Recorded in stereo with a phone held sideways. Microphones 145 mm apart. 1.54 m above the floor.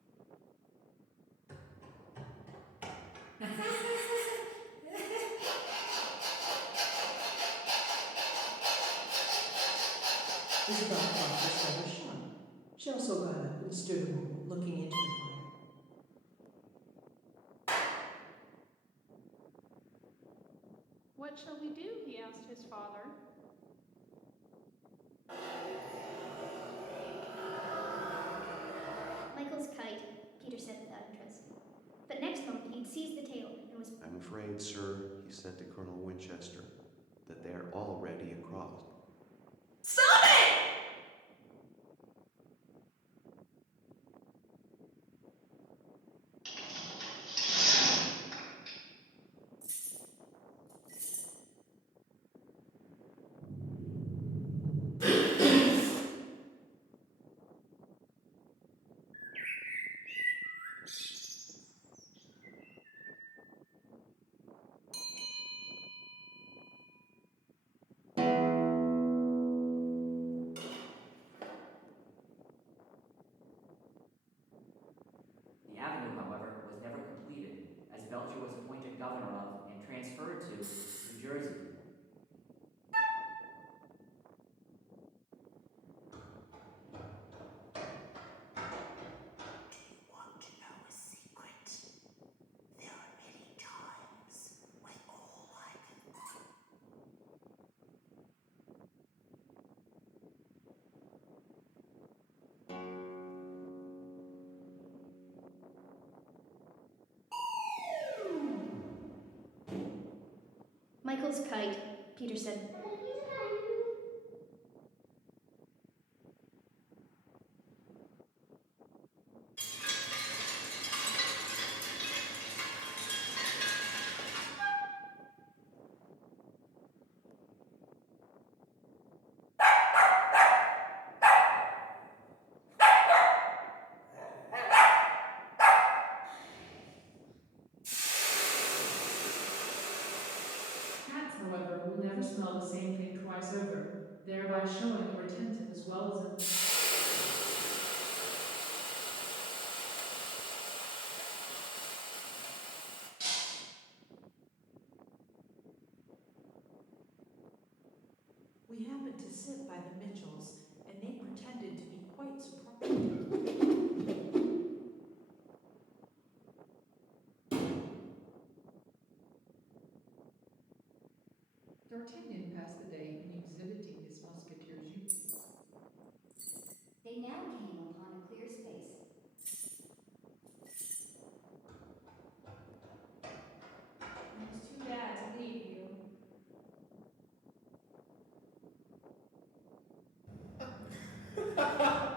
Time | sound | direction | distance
1.5 | running footsteps | 15° right (ahead or behind) | 1.8 m
3.4 | laughter | 60° right (ahead or behind) | 1.4 m
5.4 | an alarm clock | 55° right (ahead or behind) | 2.5 m
10.7 | a woman speaking | 35° right (ahead or behind) | 1.5 m
14.9 | a violin | 10° left (ahead or behind) | 0.5 m
17.7 | a clap | 15° left (ahead or behind) | 1.4 m
21.2 | a woman speaking | 5° left (ahead or behind) | 0.7 m
25.3 | a zipper | 10° right (ahead or behind) | 1.9 m
29.3 | a woman speaking | 5° right (ahead or behind) | 1.0 m
34.0 | a man speaking | centre (ahead or behind) | 0.7 m
39.8 | a shout | 25° left (ahead or behind) | 1.0 m
46.5 | tearing paper | centre (ahead or behind) | 2.5 m
49.6 | keys jangling | 20° right (ahead or behind) | 0.7 m
53.4 | breathing | 55° right (ahead or behind) | 0.8 m
55.0 | throat clearing | 20° left (ahead or behind) | 1.5 m
59.1 | a bird | 50° right (ahead or behind) | 0.6 m
64.9 | a bell | centre (ahead or behind) | 0.9 m
68.2 | a guitar | 35° right (ahead or behind) | 0.8 m
70.6 | dishes clattering | 60° right (ahead or behind) | 1.3 m
75.7 | a man speaking | 20° right (ahead or behind) | 1.1 m
80.6 | a hiss | 25° right (ahead or behind) | 0.7 m
82.9 | a flute | 70° right (ahead or behind) | 0.5 m
86.1 | running footsteps | 25° right (ahead or behind) | 1.6 m
89.7 | whispering | 15° left (ahead or behind) | 0.9 m
96.1 | a squeak | 20° right (ahead or behind) | 0.6 m
102.7 | a guitar | 35° left (ahead or behind) | 0.6 m
107.3 | crushing | centre (ahead or behind) | 0.8 m
111.0 | a woman speaking | 5° right (ahead or behind) | 0.8 m
112.7 | singing | 65° right (ahead or behind) | 3 m
119.6 | a chime | 10° left (ahead or behind) | 1.1 m
124.6 | a flute | centre (ahead or behind) | 1.1 m
129.6 | a dog barking | 20° left (ahead or behind) | 1.0 m
136.2 | whispering | 25° right (ahead or behind) | 3 m
137.8 | frying | 65° right (ahead or behind) | 2.5 m
141.1 | a woman speaking | 75° right (ahead or behind) | 1.7 m
146.4 | frying | 35° left (ahead or behind) | 0.6 m
153.2 | breaking glass | 70° right (ahead or behind) | 1.9 m
158.7 | a woman speaking | 5° left (ahead or behind) | 1.0 m
162.8 | a whoosh | 5° left (ahead or behind) | 0.7 m
167.5 | a thud | 35° right (ahead or behind) | 2 m
171.9 | a woman speaking | 80° right | 1.1 m
175.1 | keys jangling | 30° right (ahead or behind) | 0.6 m
177.0 | a woman speaking | 85° right | 2.5 m
179.4 | keys jangling | 5° left (ahead or behind) | 0.8 m
181.7 | running footsteps | 20° right (ahead or behind) | 2 m
184.3 | a woman speaking | 65° right (ahead or behind) | 3 m
190.3 | laughter | 40° left (ahead or behind) | 0.7 m